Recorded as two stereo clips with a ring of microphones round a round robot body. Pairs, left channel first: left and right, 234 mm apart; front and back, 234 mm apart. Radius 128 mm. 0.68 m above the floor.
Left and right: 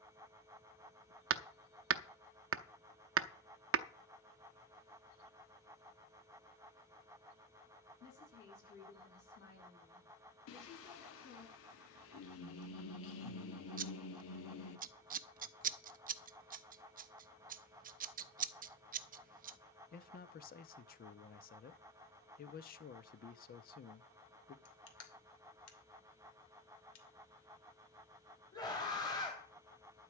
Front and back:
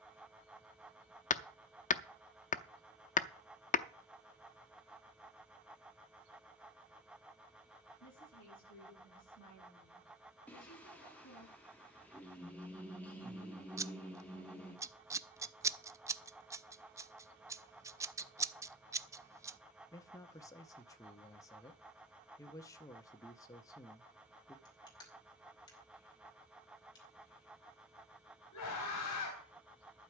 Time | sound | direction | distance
1.3 | hammering | 60° right | 0.7 m
8.0 | a woman speaking | 45° left | 8 m
10.5 | singing | 85° left | 1.1 m
13.8 | scissors | 110° right | 0.5 m
19.9 | a man speaking | 70° left | 0.7 m
24.6 | crushing | 75° left | 2.5 m
28.5 | a scream | 15° left | 2.5 m